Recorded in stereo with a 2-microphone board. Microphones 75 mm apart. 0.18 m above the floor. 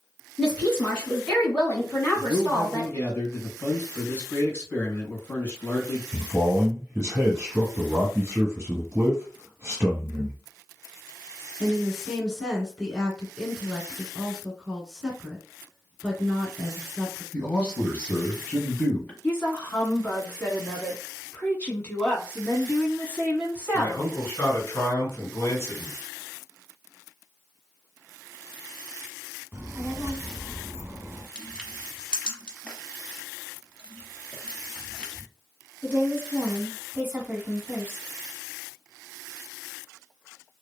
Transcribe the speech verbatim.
Miss Peachmarsh was very willing, for now her stall that... gathered and the funds for this great experiment were furnished largely... Falling, his head struck the rocky surface of the cliff, stunning him. And in the same sense, the act of intellect is also called separate, but not as a separate... The ostler, sir, Jim Duke. He's a humbug, said another, preaching to us and then doing the same himself. My uncle shot a triumphant glance at me. The day was warm. They suffered from thirst.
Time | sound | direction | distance
0.4 | a woman speaking | 20° left (ahead or behind) | 1.7 m
2.1 | a man speaking | 30° left (ahead or behind) | 1.3 m
6.1 | a man speaking | 30° right (ahead or behind) | 1.5 m
11.6 | a woman speaking | 5° right (ahead or behind) | 1.3 m
17.3 | a man speaking | 20° left (ahead or behind) | 1.3 m
19.2 | a woman speaking | 20° left (ahead or behind) | 1.2 m
23.7 | a man speaking | 35° left (ahead or behind) | 2 m
29.5 | a child speaking | 35° right (ahead or behind) | 0.8 m
31.4 | crushing | 10° left (ahead or behind) | 0.8 m
35.8 | a woman speaking | 25° right (ahead or behind) | 1.2 m